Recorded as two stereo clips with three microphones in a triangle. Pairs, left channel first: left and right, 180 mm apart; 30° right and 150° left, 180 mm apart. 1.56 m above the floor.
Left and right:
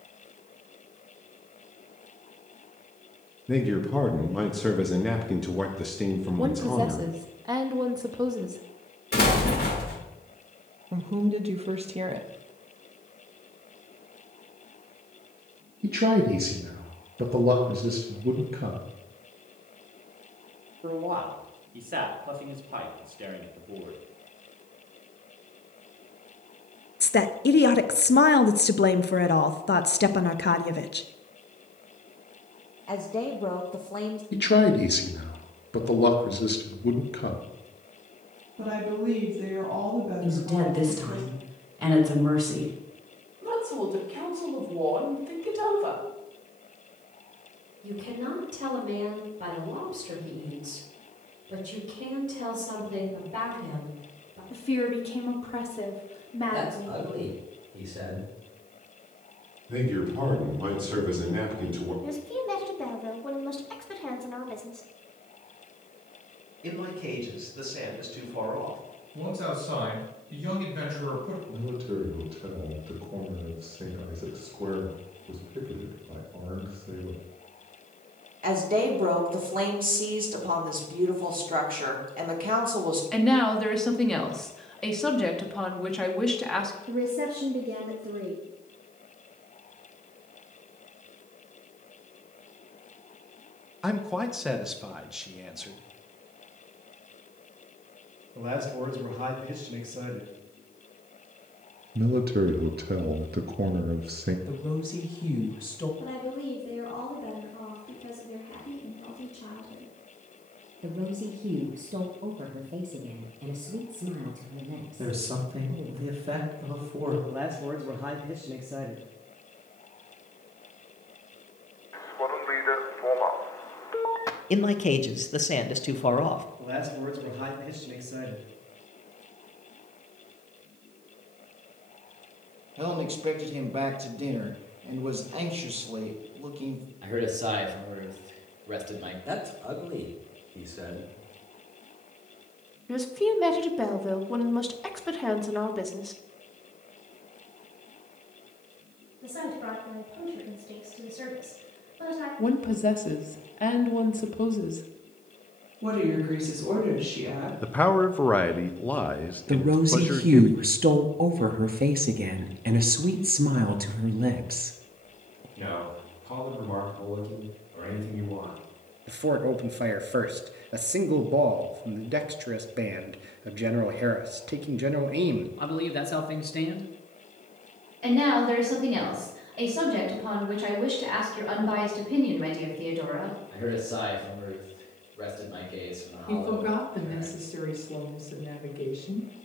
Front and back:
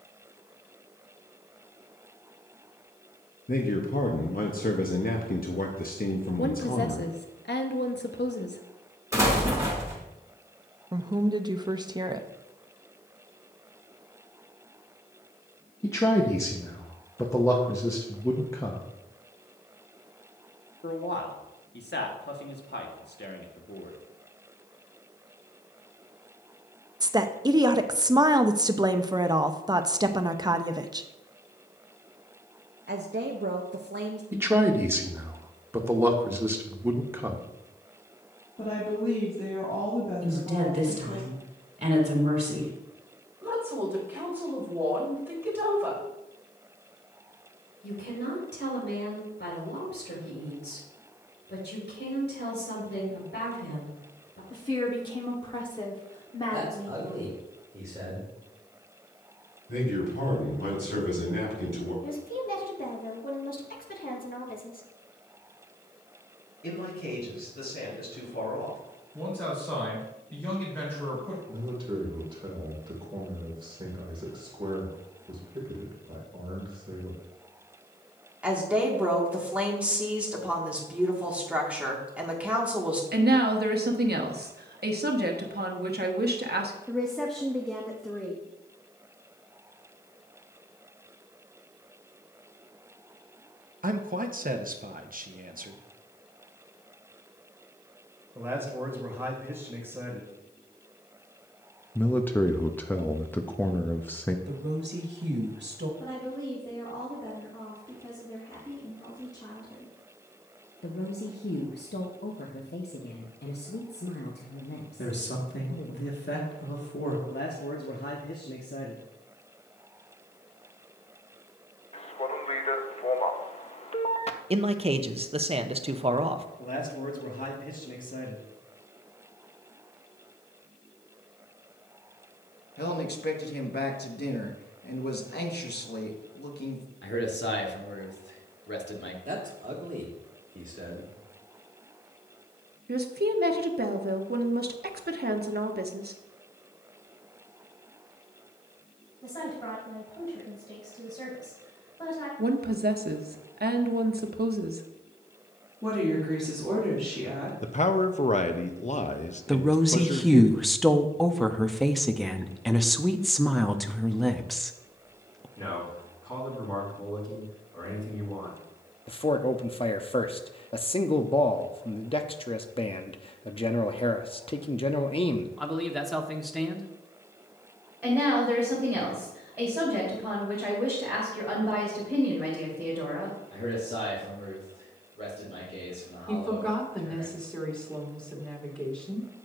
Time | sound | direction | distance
3.5 | a man speaking | straight ahead | 0.7 m
6.4 | a woman speaking | 20° right | 1.0 m
9.1 | an explosion | 80° left | 1.7 m
10.9 | a woman speaking | 140° right | 0.6 m
15.8 | a man speaking | 105° right | 0.9 m
20.8 | a man speaking | 50° right | 1.3 m
27.0 | a woman speaking | 85° left | 0.5 m
32.9 | a woman speaking | 155° left | 0.7 m
34.3 | a man speaking | 75° left | 1.0 m
38.6 | a woman speaking | 90° right | 2.0 m
40.2 | a woman speaking | 160° right | 3 m
43.4 | a woman speaking | 130° right | 3.5 m
47.8 | a woman speaking | 45° right | 4.5 m
54.5 | a woman speaking | 35° left | 1.2 m
56.5 | a man speaking | 135° right | 3 m
59.7 | a man speaking | 30° right | 4.5 m
62.0 | a woman speaking | 5° left | 1.7 m
66.6 | a man speaking | 60° right | 4.5 m
69.1 | a man speaking | 110° right | 3 m
71.5 | a man speaking | 145° right | 2.0 m
78.4 | a woman speaking | 125° right | 1.8 m
83.1 | a woman speaking | straight behind | 1.2 m
86.9 | a woman speaking | 115° right | 0.9 m
93.8 | a man speaking | 175° right | 0.8 m
98.3 | a man speaking | 135° right | 2 m
102.0 | a man speaking | 110° right | 0.5 m
104.5 | a woman speaking | 165° left | 1.5 m
106.0 | a woman speaking | 35° left | 2.5 m
110.8 | a woman speaking | 45° right | 0.8 m
115.0 | a man speaking | 35° right | 1.6 m
117.3 | a man speaking | 10° right | 0.9 m
121.9 | a man speaking | 20° left | 0.8 m
124.5 | a man speaking | 110° left | 0.5 m
126.6 | a man speaking | 70° right | 1.7 m
132.8 | a man speaking | 35° right | 1.2 m
137.0 | a man speaking | 40° right | 1.3 m
139.2 | a man speaking | 165° right | 1.9 m
142.9 | a woman speaking | straight behind | 0.8 m
149.2 | a woman speaking | 100° right | 4 m
152.4 | a woman speaking | 130° left | 0.7 m
155.8 | a woman speaking | 120° right | 2.5 m
157.6 | a man speaking | 10° left | 0.5 m
159.5 | a woman speaking | 120° right | 0.6 m
165.6 | a man speaking | 35° left | 3.5 m
169.1 | a man speaking | 90° right | 0.6 m
175.6 | a man speaking | 60° left | 1.1 m
178.0 | a woman speaking | 130° right | 3.5 m
183.5 | a man speaking | 25° left | 3 m
186.3 | a woman speaking | 55° left | 1.9 m